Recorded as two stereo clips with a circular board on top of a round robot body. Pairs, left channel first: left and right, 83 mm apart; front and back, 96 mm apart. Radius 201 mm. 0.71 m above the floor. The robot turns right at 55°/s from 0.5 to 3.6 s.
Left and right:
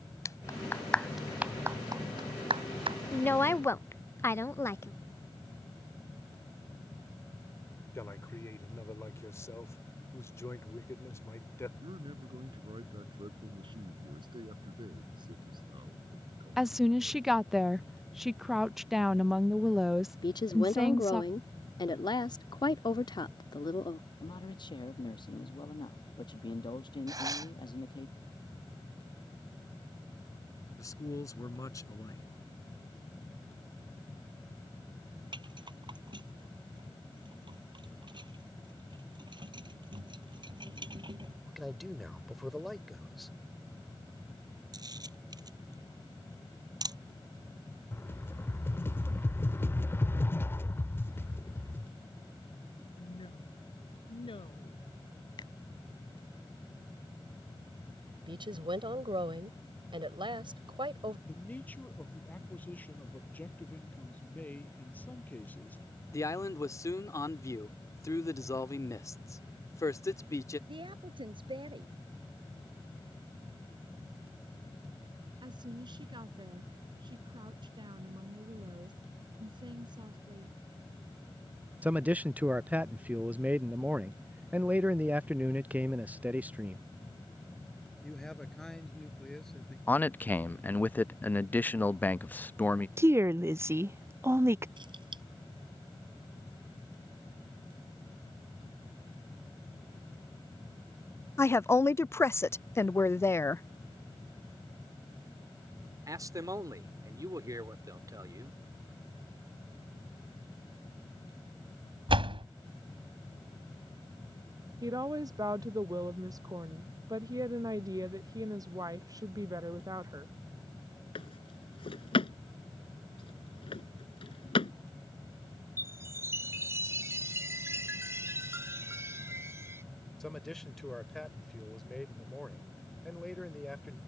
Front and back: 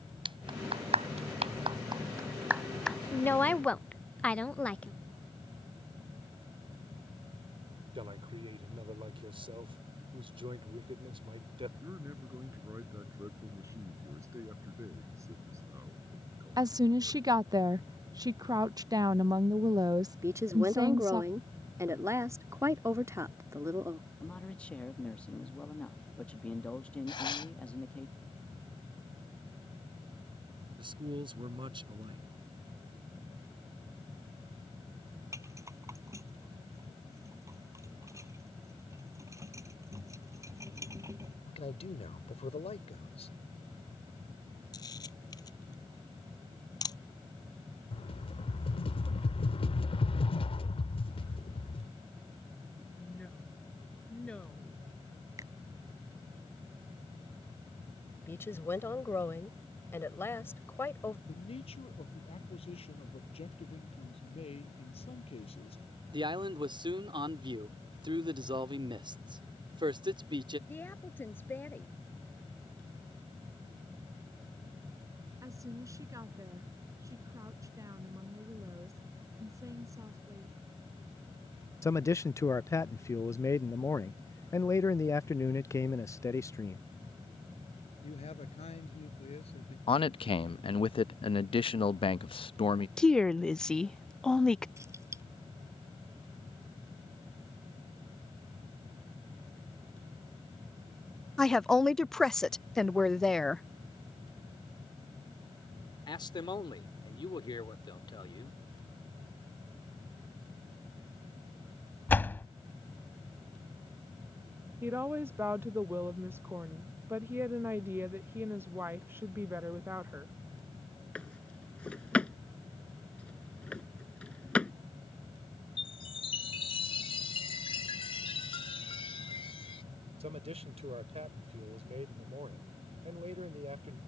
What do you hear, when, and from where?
0.2 s a clap: 145° left; by 3.0 s 80° right
3.1 s a woman speaking: 40° left; by 4.9 s 65° left
8.0 s a man speaking: 150° left
11.8 s a man speaking: 120° right
16.6 s a woman speaking: 175° right
20.2 s a woman speaking: 120° left
24.2 s a man speaking: 75° left
27.1 s tearing paper: 45° right
30.8 s a man speaking: 140° left
35.3 s a rattle: 120° right
41.5 s a man speaking: straight ahead
44.7 s a camera shutter: 50° right
47.9 s a rattle: 25° left
53.0 s a woman speaking: 80° left
55.4 s a finger snap: 125° left
58.3 s a woman speaking: 65° right
61.3 s a man speaking: 20° left
66.1 s a man speaking: 140° left
70.7 s a woman speaking: 70° right
75.4 s a woman speaking: 120° right
81.8 s a man speaking: 30° right
88.0 s a man speaking: 5° left
89.9 s a man speaking: 20° left
93.0 s a woman speaking: 75° right
94.8 s keys jangling: 120° right
101.4 s a woman speaking: 80° left
106.1 s a man speaking: 40° right
112.1 s a door slam: 70° right
114.8 s a woman speaking: 120° right
121.2 s a drawer: 80° left
125.8 s a chime: 30° right
130.2 s a man speaking: 175° left